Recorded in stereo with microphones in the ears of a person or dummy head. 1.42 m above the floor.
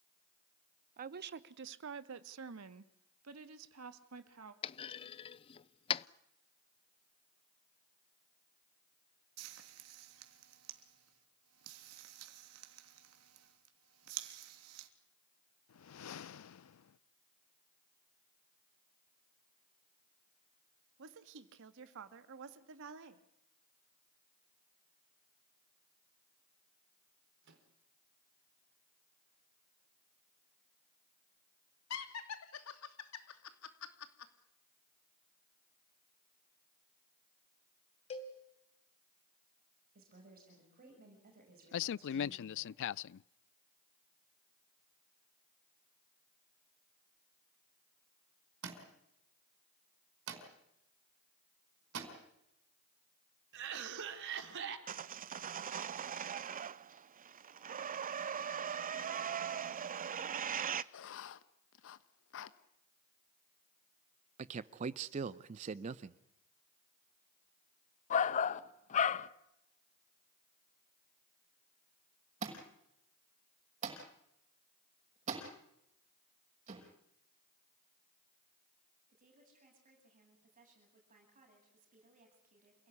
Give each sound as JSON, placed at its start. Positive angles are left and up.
{"t": 1.0, "sound": "a woman speaking", "side_deg": -45, "distance_m": 0.9}
{"t": 4.6, "sound": "a clunk", "side_deg": 30, "distance_m": 0.5}
{"t": 9.4, "sound": "frying", "side_deg": -80, "distance_m": 3.0}
{"t": 15.7, "sound": "a whoosh", "side_deg": 85, "distance_m": 0.8}
{"t": 21.0, "sound": "a woman speaking", "side_deg": -70, "distance_m": 2.0}
{"t": 27.4, "sound": "a microwave", "side_deg": -65, "distance_m": 4.0}
{"t": 31.9, "sound": "laughter", "side_deg": 80, "distance_m": 3.0}
{"t": 38.1, "sound": "a cowbell", "side_deg": 35, "distance_m": 2.5}
{"t": 40.0, "sound": "a woman speaking", "side_deg": -45, "distance_m": 6.5}
{"t": 41.7, "sound": "a man speaking", "side_deg": 65, "distance_m": 0.5}
{"t": 48.6, "sound": "a thud", "side_deg": -75, "distance_m": 5.5}
{"t": 53.5, "sound": "a cough", "side_deg": -65, "distance_m": 3.5}
{"t": 54.9, "sound": "sawing", "side_deg": -40, "distance_m": 0.6}
{"t": 60.9, "sound": "writing", "side_deg": 70, "distance_m": 1.1}
{"t": 64.4, "sound": "a man speaking", "side_deg": -40, "distance_m": 0.7}
{"t": 68.1, "sound": "a shout", "side_deg": 40, "distance_m": 1.2}
{"t": 72.4, "sound": "a thud", "side_deg": -40, "distance_m": 6.5}
{"t": 79.1, "sound": "a woman speaking", "side_deg": -40, "distance_m": 9.5}